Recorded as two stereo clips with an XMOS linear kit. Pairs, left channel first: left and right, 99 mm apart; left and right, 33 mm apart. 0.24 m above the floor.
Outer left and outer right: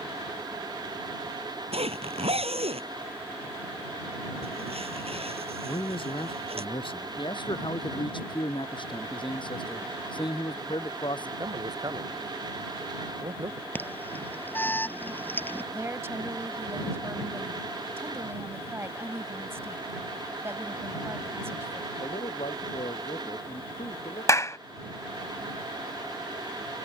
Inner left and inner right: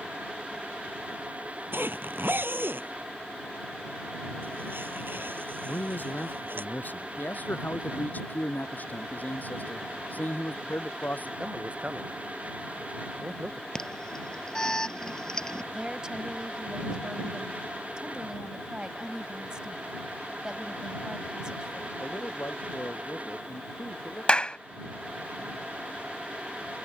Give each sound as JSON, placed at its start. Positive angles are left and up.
{"t": 1.7, "sound": "a zipper", "side_deg": -75}
{"t": 5.7, "sound": "a man speaking", "side_deg": 60}
{"t": 7.2, "sound": "a man speaking", "side_deg": 55}
{"t": 11.4, "sound": "a man speaking", "side_deg": -40}
{"t": 13.8, "sound": "an alarm", "side_deg": 20}
{"t": 15.7, "sound": "a woman speaking", "side_deg": -25}
{"t": 22.0, "sound": "a man speaking", "side_deg": 85}
{"t": 24.3, "sound": "a clap", "side_deg": 30}